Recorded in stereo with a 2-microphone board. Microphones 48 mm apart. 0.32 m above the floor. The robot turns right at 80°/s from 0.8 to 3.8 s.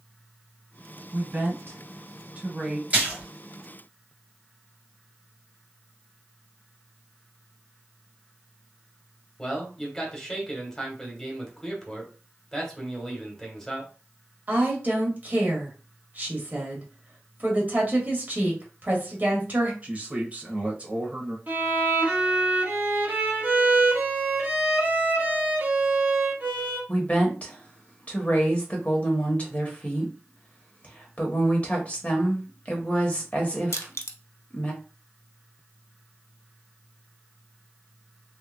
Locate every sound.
1.1 s a woman speaking: 35° right (ahead or behind), 1.6 m; by 2.8 s 5° right (ahead or behind), 1.6 m
2.9 s a splash: 30° right (ahead or behind), 2.0 m; by 3.3 s 45° right (ahead or behind), 2.0 m
9.4 s a man speaking: 10° left (ahead or behind), 1.4 m
14.5 s a woman speaking: 35° right (ahead or behind), 1.4 m
19.8 s a man speaking: 30° right (ahead or behind), 1.0 m
21.5 s a violin: 40° right (ahead or behind), 1.1 m
26.9 s a woman speaking: 30° left (ahead or behind), 1.0 m
33.7 s crushing: 75° left (ahead or behind), 0.5 m